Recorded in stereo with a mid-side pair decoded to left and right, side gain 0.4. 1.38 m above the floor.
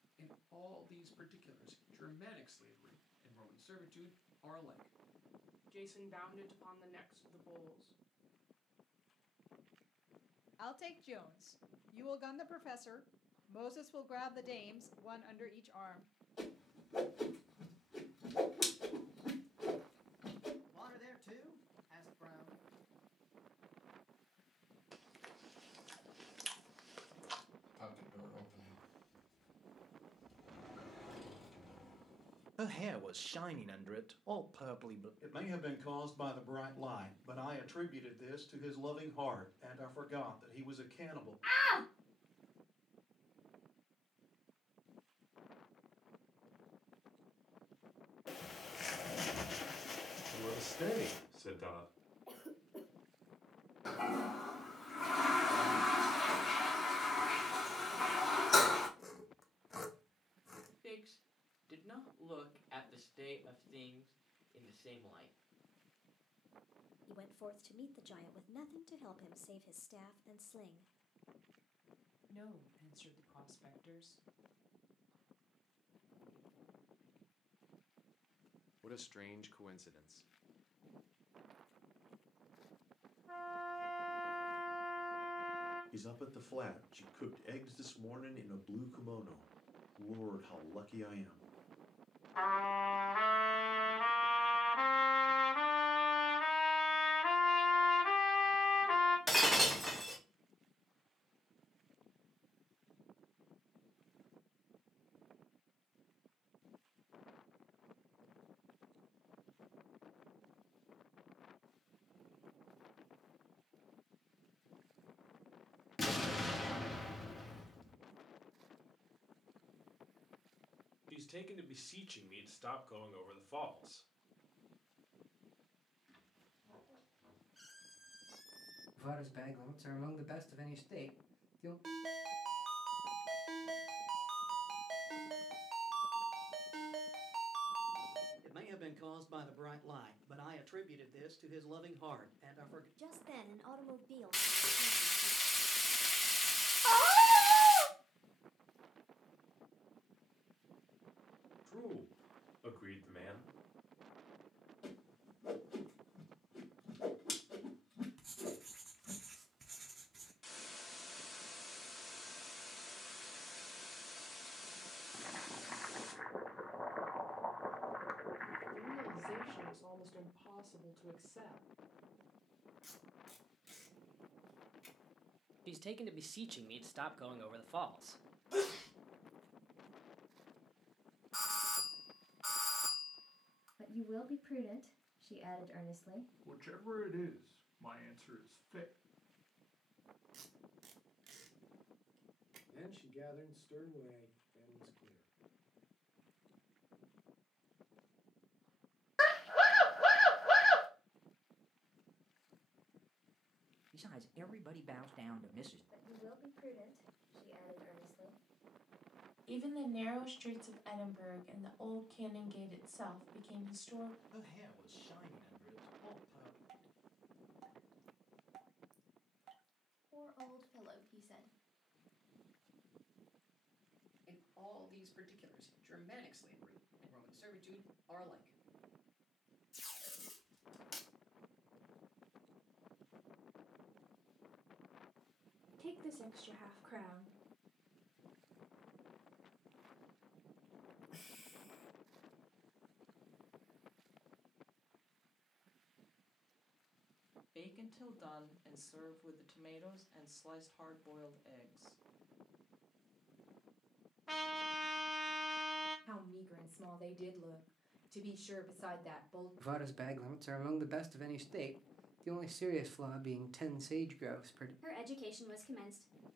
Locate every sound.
0.2 s a man speaking: 65° left, 1.4 m
5.7 s a woman speaking: 20° left, 1.7 m
10.6 s a woman speaking: 65° left, 0.5 m
16.4 s a whoosh: 40° left, 2.5 m
20.7 s a man speaking: 5° right, 1.8 m
24.9 s chewing: 10° right, 0.7 m
27.6 s a sliding door: 35° left, 2 m
32.6 s a man speaking: 50° right, 0.6 m
35.2 s a man speaking: 35° left, 2.5 m
41.4 s a shout: 50° left, 2.5 m
48.3 s a bird: 50° left, 0.6 m
50.3 s a man speaking: 10° left, 2 m
52.3 s a cough: 5° left, 1.3 m
53.9 s a toilet flushing: 40° left, 1.2 m
59.0 s sawing: 35° left, 0.7 m
60.8 s a man speaking: 15° left, 1.8 m
67.1 s a woman speaking: 60° left, 0.6 m
72.3 s a woman speaking: 65° left, 1.2 m
78.8 s a man speaking: 50° left, 0.5 m
83.3 s a trumpet: 10° right, 1.3 m
85.9 s a man speaking: 25° left, 1.4 m
92.3 s a trumpet: 40° left, 2.5 m
99.3 s breaking glass: straight ahead, 1.7 m
116.0 s an explosion: 25° left, 1.3 m
121.1 s a man speaking: 5° left, 1.5 m
126.1 s a squeak: 15° left, 1.3 m
129.0 s a man speaking: 70° left, 1.1 m
131.8 s a ringtone: 45° right, 1.0 m
138.4 s a man speaking: 65° right, 0.8 m
143.0 s a woman speaking: 70° right, 0.6 m
144.3 s frying: 15° left, 1.7 m
146.8 s a scream: 15° right, 0.8 m
151.7 s a man speaking: 25° left, 1.7 m
154.8 s a whoosh: 50° left, 1.8 m
158.2 s writing: 35° right, 0.8 m
160.4 s a hiss: 25° left, 1.6 m
165.1 s boiling: 10° left, 0.5 m
168.7 s a woman speaking: straight ahead, 1.4 m
172.8 s tape being pulled: 25° left, 1.8 m
175.7 s a man speaking: 45° right, 0.6 m
178.5 s a sneeze: straight ahead, 1.5 m
181.3 s a doorbell: 15° left, 2 m
183.8 s a woman speaking: 10° left, 2.5 m
186.4 s a man speaking: 10° left, 2.5 m
190.3 s tape being pulled: 65° right, 0.8 m
192.7 s a man speaking: 25° left, 2 m
199.2 s a scream: 20° left, 2.5 m
203.9 s a man speaking: 35° right, 0.5 m
205.9 s a woman speaking: 35° left, 2.5 m
209.5 s a woman speaking: 15° left, 2.5 m
214.3 s a man speaking: 45° left, 2.5 m
216.7 s dripping: 70° right, 0.6 m
220.1 s a woman speaking: 45° left, 1.8 m
224.3 s a man speaking: 10° left, 2 m
229.7 s tape being pulled: 45° left, 2 m
235.8 s a woman speaking: 50° right, 0.9 m
241.1 s breathing: 50° left, 2.5 m
247.6 s a woman speaking: 20° left, 1.4 m
254.3 s a trumpet: 10° left, 1.4 m
256.1 s a woman speaking: 5° right, 1.4 m
259.6 s a man speaking: 50° right, 0.7 m
264.8 s a woman speaking: 5° left, 1.5 m